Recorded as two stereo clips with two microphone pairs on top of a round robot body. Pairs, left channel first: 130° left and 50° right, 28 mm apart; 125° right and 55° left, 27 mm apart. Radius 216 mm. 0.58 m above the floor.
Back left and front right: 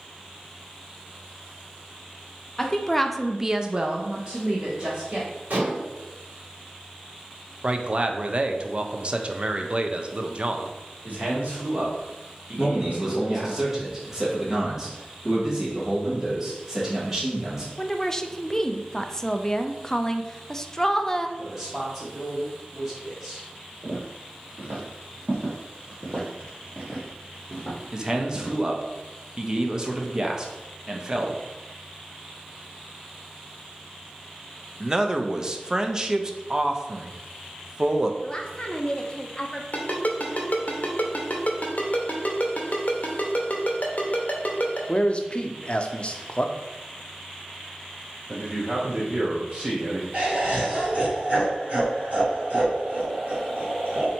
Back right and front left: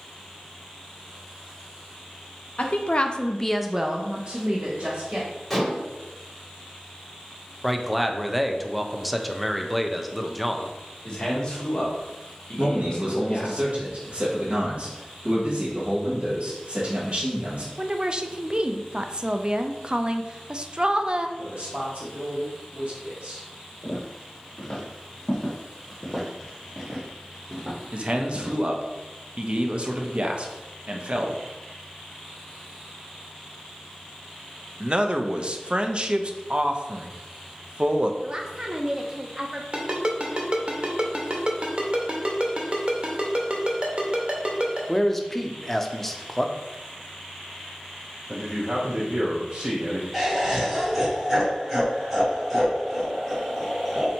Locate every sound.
2.6 s a woman speaking: 155° right, 0.9 m; by 5.3 s 5° left, 1.5 m
5.5 s dishes clattering: 45° right, 1.5 m
7.6 s a man speaking: 45° right, 0.7 m
11.0 s a man speaking: 75° right, 1.8 m
12.6 s a man speaking: 25° left, 1.5 m
17.8 s a woman speaking: 75° left, 0.6 m
21.4 s a man speaking: 20° left, 1.2 m
23.8 s footsteps: 60° right, 1.6 m; by 28.6 s 105° left, 1.1 m
27.9 s a man speaking: 10° left, 0.8 m
34.8 s a man speaking: 10° left, 0.7 m
38.2 s a woman speaking: 100° left, 0.7 m
39.7 s a ringtone: 105° left, 0.8 m
44.9 s a man speaking: 165° left, 0.7 m
48.3 s a man speaking: 5° left, 1.0 m
50.1 s laughter: 30° right, 1.8 m